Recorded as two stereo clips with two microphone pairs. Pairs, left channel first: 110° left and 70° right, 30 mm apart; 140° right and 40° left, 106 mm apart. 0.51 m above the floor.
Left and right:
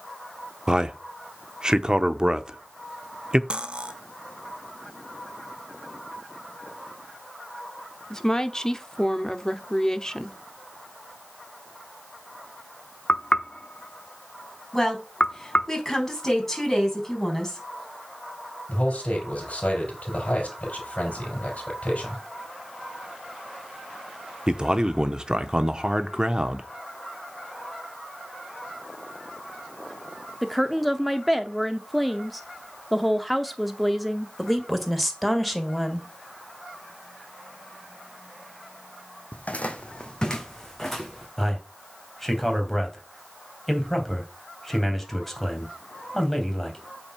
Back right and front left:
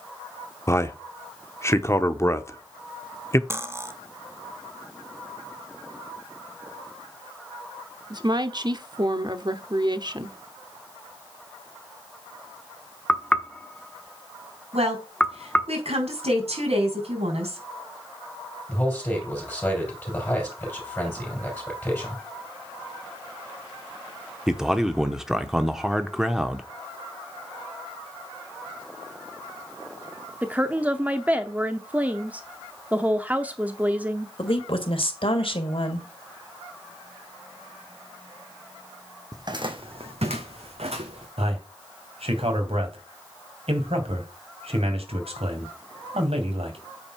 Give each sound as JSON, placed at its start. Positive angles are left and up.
{"t": 0.7, "sound": "a man speaking", "azimuth_deg": -100, "distance_m": 0.8}
{"t": 3.5, "sound": "cutlery clinking", "azimuth_deg": -25, "distance_m": 0.9}
{"t": 8.1, "sound": "a woman speaking", "azimuth_deg": 40, "distance_m": 0.9}
{"t": 13.1, "sound": "knocking", "azimuth_deg": 150, "distance_m": 0.9}
{"t": 14.7, "sound": "a woman speaking", "azimuth_deg": 30, "distance_m": 3.5}
{"t": 18.7, "sound": "a man speaking", "azimuth_deg": 150, "distance_m": 4.0}
{"t": 24.5, "sound": "a man speaking", "azimuth_deg": -40, "distance_m": 0.8}
{"t": 30.4, "sound": "a woman speaking", "azimuth_deg": 0, "distance_m": 0.6}
{"t": 34.4, "sound": "a woman speaking", "azimuth_deg": -160, "distance_m": 1.8}
{"t": 39.3, "sound": "footsteps", "azimuth_deg": 95, "distance_m": 1.5}
{"t": 41.4, "sound": "a man speaking", "azimuth_deg": 25, "distance_m": 2.5}